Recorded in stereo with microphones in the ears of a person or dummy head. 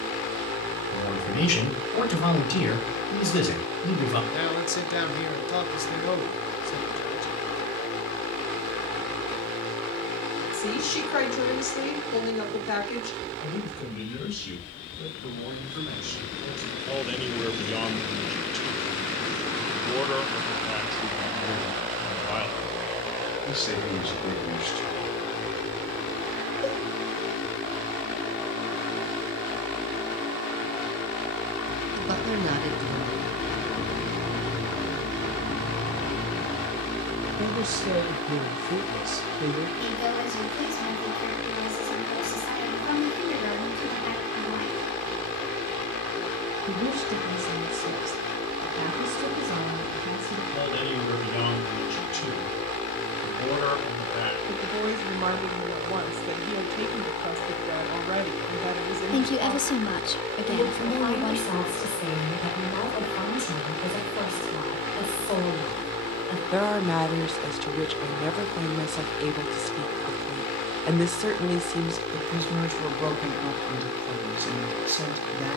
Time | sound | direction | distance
0.9 | a man speaking | 85° left | 6 m
4.3 | a man speaking | 65° left (ahead or behind) | 1.4 m
10.5 | a woman speaking | 75° left (ahead or behind) | 3.5 m
13.4 | a man speaking | 55° left (ahead or behind) | 6 m
15.2 | a man speaking | 85° left | 5 m
16.9 | a man speaking | centre (ahead or behind) | 1.0 m
23.4 | a man speaking | 25° left (ahead or behind) | 2.5 m
26.6 | a cowbell | 15° left (ahead or behind) | 3 m
31.9 | a woman speaking | 40° right (ahead or behind) | 0.9 m
37.4 | a man speaking | 45° right (ahead or behind) | 0.9 m
39.8 | a woman speaking | 50° left (ahead or behind) | 5 m
46.7 | a woman speaking | 55° right (ahead or behind) | 1.5 m
50.5 | a man speaking | 50° left (ahead or behind) | 7.5 m
54.5 | a woman speaking | 30° right (ahead or behind) | 1.1 m
59.1 | a woman speaking | 25° left (ahead or behind) | 0.6 m
60.4 | a woman speaking | 35° left (ahead or behind) | 4 m
66.5 | a woman speaking | centre (ahead or behind) | 0.7 m
72.1 | a man speaking | 10° right (ahead or behind) | 1.1 m